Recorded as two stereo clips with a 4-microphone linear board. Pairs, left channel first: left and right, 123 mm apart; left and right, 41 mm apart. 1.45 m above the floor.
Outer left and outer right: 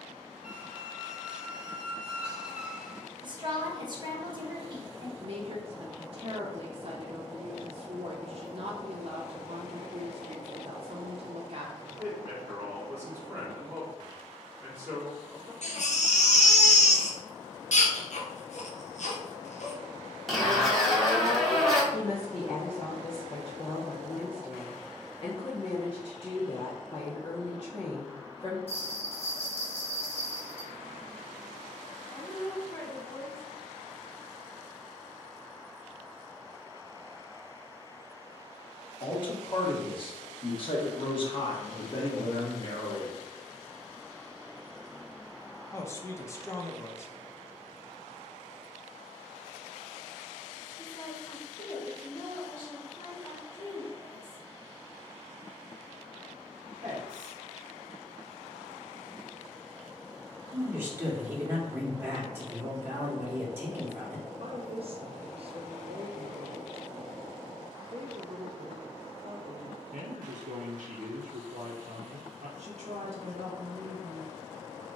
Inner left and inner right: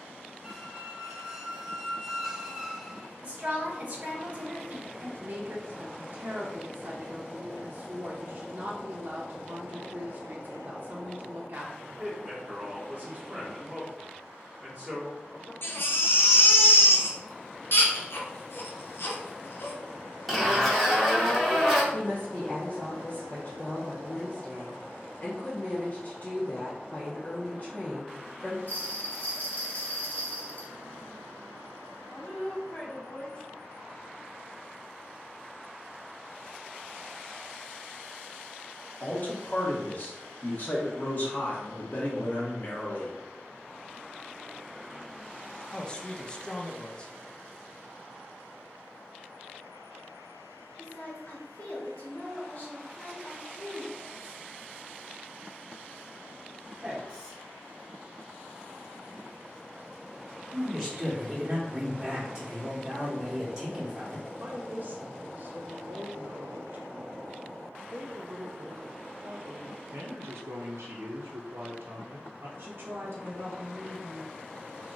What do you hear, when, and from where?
0.4 s a squeak: 5° right (ahead or behind), 0.5 m
3.2 s a woman speaking: 35° right (ahead or behind), 1.1 m
5.2 s a woman speaking: 45° right (ahead or behind), 0.5 m
11.8 s a man speaking: 25° right (ahead or behind), 2.0 m
15.6 s a baby crying: 65° left (ahead or behind), 0.7 m
20.3 s a zipper: centre (ahead or behind), 1.3 m
21.9 s a woman speaking: 30° left (ahead or behind), 0.9 m
28.7 s a bell: 45° left (ahead or behind), 1.2 m
32.1 s a woman speaking: 25° left (ahead or behind), 1.1 m
39.0 s a man speaking: 40° left (ahead or behind), 1.1 m
45.7 s a man speaking: 20° left (ahead or behind), 0.5 m
50.8 s a woman speaking: 40° left (ahead or behind), 1.8 m
56.8 s a man speaking: 20° right (ahead or behind), 1.9 m
60.5 s a man speaking: 15° right (ahead or behind), 1.6 m
64.3 s a woman speaking: 50° right (ahead or behind), 0.7 m
69.9 s a man speaking: 90° right, 0.5 m
72.6 s a woman speaking: 60° right (ahead or behind), 1.2 m